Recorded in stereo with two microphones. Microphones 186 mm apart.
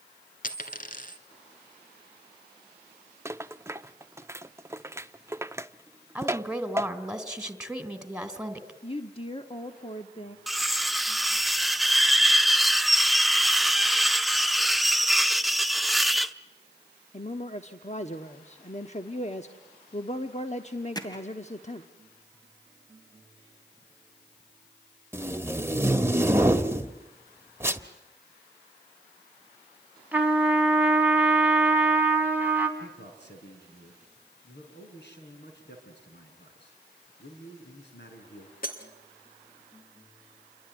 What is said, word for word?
I was in great alarm lest she should treat me to the Icelandic. You dear old horrid thing. A murmur of surprise arose, and then Trabue asked, "Will Beauregard let you make the hazardous attempt?" Said the engineer, "You have always shown much deference to my advice. Will you, in this matter, yield?"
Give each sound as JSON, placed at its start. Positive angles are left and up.
{"t": 0.4, "sound": "a dropped coin", "side_deg": 50, "distance_m": 1.7}
{"t": 3.2, "sound": "a rattle", "side_deg": -15, "distance_m": 0.6}
{"t": 6.2, "sound": "a woman speaking", "side_deg": -5, "distance_m": 2.5}
{"t": 8.8, "sound": "a woman speaking", "side_deg": 30, "distance_m": 1.2}
{"t": 10.5, "sound": "cutlery clinking", "side_deg": 0, "distance_m": 0.7}
{"t": 17.1, "sound": "a man speaking", "side_deg": 40, "distance_m": 1.0}
{"t": 20.9, "sound": "hammering", "side_deg": 20, "distance_m": 2.5}
{"t": 25.1, "sound": "tape being pulled", "side_deg": -15, "distance_m": 1.2}
{"t": 30.1, "sound": "a trumpet", "side_deg": -10, "distance_m": 3.0}
{"t": 32.8, "sound": "a man speaking", "side_deg": 75, "distance_m": 5.5}
{"t": 38.6, "sound": "breaking glass", "side_deg": 50, "distance_m": 2.0}